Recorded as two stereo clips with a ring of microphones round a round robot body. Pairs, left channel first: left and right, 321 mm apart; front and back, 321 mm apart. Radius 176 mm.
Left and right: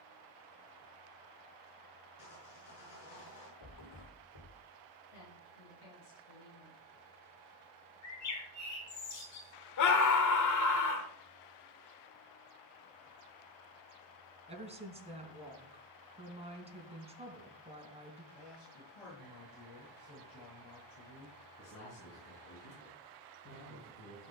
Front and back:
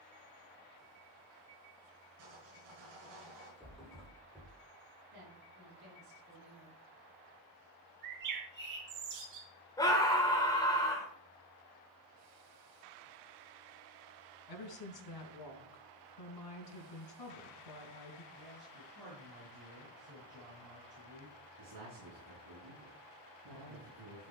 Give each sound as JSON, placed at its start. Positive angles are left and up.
{"t": 2.2, "sound": "sawing", "azimuth_deg": 125, "distance_m": 7.0}
{"t": 3.6, "sound": "a thud", "azimuth_deg": 90, "distance_m": 6.0}
{"t": 5.1, "sound": "a woman speaking", "azimuth_deg": 115, "distance_m": 7.5}
{"t": 8.0, "sound": "a bird", "azimuth_deg": 140, "distance_m": 3.5}
{"t": 9.8, "sound": "a scream", "azimuth_deg": 80, "distance_m": 1.6}
{"t": 14.5, "sound": "a woman speaking", "azimuth_deg": -20, "distance_m": 4.0}
{"t": 18.3, "sound": "a man speaking", "azimuth_deg": 120, "distance_m": 6.5}
{"t": 21.6, "sound": "a man speaking", "azimuth_deg": 140, "distance_m": 6.5}